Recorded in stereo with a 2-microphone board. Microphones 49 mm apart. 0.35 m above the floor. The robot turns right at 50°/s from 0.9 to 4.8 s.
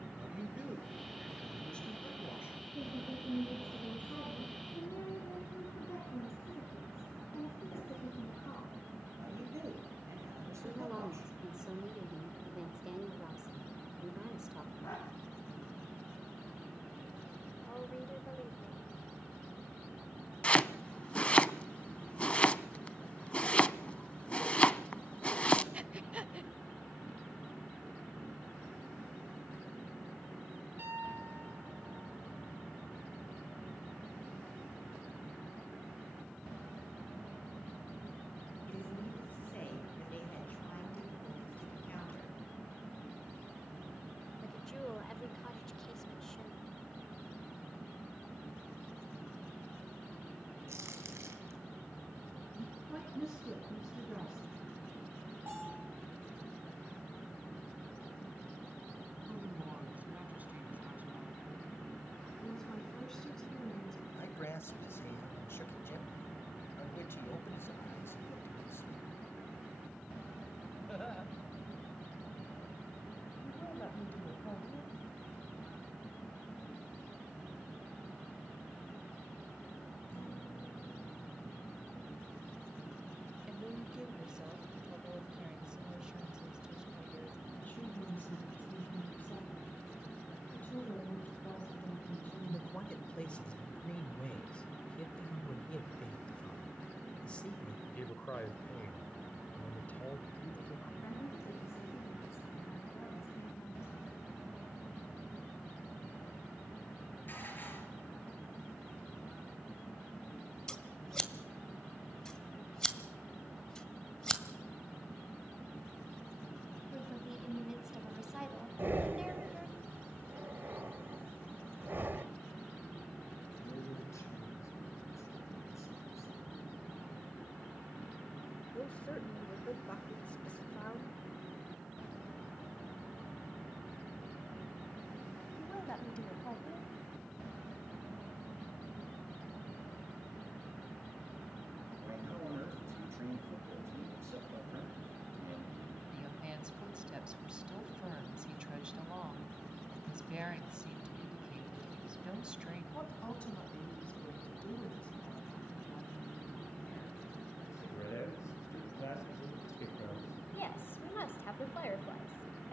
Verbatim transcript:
What do you do, Mister Footwasher? If the victim needs to be resided, the merely wants to forget from his activities and assist the victim at home. How do you do, Mister Hello, in so meeting you against Daniel Robson, Revised Talk. Oh, reader, believe me. Every cottage casement shown. You quite mistook Mister Darcy. Good morning, Majesty and Councilman. It was my first experience. I grasped his hand and shook it gently, on which he opened his eyes and looked at me sweetly. You will let me do it, won't you? I know you've given yourself the trouble of carrying similar assurances to his creditors. Should your descendants leave home separately, the children look to God to them continue. In the quiet places and green ways, he had found what he had failed to find. The secret. He gave a cry of pain, and when the tall, beautiful... I heard the day he said he'd like us to have enough bells to make nine tonight. Frequently in the midst of a recital, and there appeared... Where will the tears be once the great sequence is over? Most certainly where good Bacchanus is found. You will let me do it, won't you? Why, how on earth do you train a football team except by practice? And do you? The young man's footsteps were still firm as he trudged along, and his bearing seemed to indicate that he was no stranger. What ultimately he was going to do with his firearm, neither knew nor cared. The cigarette ends, fruit baskets, and the biscuit crumbs. Yes, we must have the fireflies.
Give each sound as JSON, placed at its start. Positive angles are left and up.
{"t": 0.1, "sound": "a man speaking", "azimuth_deg": -20, "distance_m": 4.5}
{"t": 2.8, "sound": "a woman speaking", "azimuth_deg": -30, "distance_m": 4.5}
{"t": 7.7, "sound": "breathing", "side_deg": 80, "distance_m": 7.5}
{"t": 9.2, "sound": "a man speaking", "side_deg": -75, "distance_m": 7.0}
{"t": 10.6, "sound": "a woman speaking", "side_deg": -15, "distance_m": 1.3}
{"t": 14.8, "sound": "a dog barking", "side_deg": 65, "distance_m": 9.0}
{"t": 17.6, "sound": "a woman speaking", "side_deg": 15, "distance_m": 1.1}
{"t": 20.4, "sound": "chopping", "side_deg": 25, "distance_m": 0.6}
{"t": 25.7, "sound": "breathing", "side_deg": -25, "distance_m": 0.5}
{"t": 30.8, "sound": "a piano", "side_deg": -50, "distance_m": 5.0}
{"t": 38.7, "sound": "a woman speaking", "side_deg": 30, "distance_m": 8.5}
{"t": 44.4, "sound": "a woman speaking", "side_deg": 10, "distance_m": 1.1}
{"t": 50.7, "sound": "a crack", "side_deg": -65, "distance_m": 3.0}
{"t": 52.5, "sound": "a woman speaking", "side_deg": -10, "distance_m": 4.5}
{"t": 55.5, "sound": "a bell", "side_deg": -45, "distance_m": 9.0}
{"t": 59.3, "sound": "a woman speaking", "side_deg": -35, "distance_m": 2.5}
{"t": 62.4, "sound": "a woman speaking", "side_deg": 10, "distance_m": 4.0}
{"t": 64.2, "sound": "a man speaking", "side_deg": 55, "distance_m": 1.7}
{"t": 70.9, "sound": "laughter", "side_deg": 10, "distance_m": 1.5}
{"t": 73.4, "sound": "a woman speaking", "side_deg": 35, "distance_m": 2.0}
{"t": 80.1, "sound": "a guitar", "side_deg": 40, "distance_m": 8.5}
{"t": 83.5, "sound": "a woman speaking", "side_deg": -20, "distance_m": 1.2}
{"t": 87.5, "sound": "a woman speaking", "side_deg": 35, "distance_m": 9.5}
{"t": 92.4, "sound": "a man speaking", "side_deg": 20, "distance_m": 1.5}
{"t": 97.9, "sound": "a man speaking", "side_deg": 30, "distance_m": 1.4}
{"t": 101.0, "sound": "a woman speaking", "side_deg": 65, "distance_m": 5.5}
{"t": 107.3, "sound": "dishes clattering", "side_deg": 40, "distance_m": 4.5}
{"t": 110.7, "sound": "scissors", "side_deg": 15, "distance_m": 1.6}
{"t": 116.9, "sound": "a woman speaking", "side_deg": -10, "distance_m": 2.5}
{"t": 118.8, "sound": "breathing", "side_deg": -45, "distance_m": 1.1}
{"t": 123.6, "sound": "a man speaking", "side_deg": 80, "distance_m": 6.5}
{"t": 128.7, "sound": "a woman speaking", "side_deg": 25, "distance_m": 0.9}
{"t": 135.6, "sound": "a woman speaking", "side_deg": 20, "distance_m": 1.7}
{"t": 142.0, "sound": "a man speaking", "side_deg": -65, "distance_m": 6.5}
{"t": 146.1, "sound": "a woman speaking", "side_deg": -20, "distance_m": 2.0}
{"t": 152.9, "sound": "a woman speaking", "side_deg": 25, "distance_m": 3.0}
{"t": 157.7, "sound": "a man speaking", "side_deg": 80, "distance_m": 6.0}
{"t": 160.5, "sound": "a woman speaking", "side_deg": 45, "distance_m": 1.9}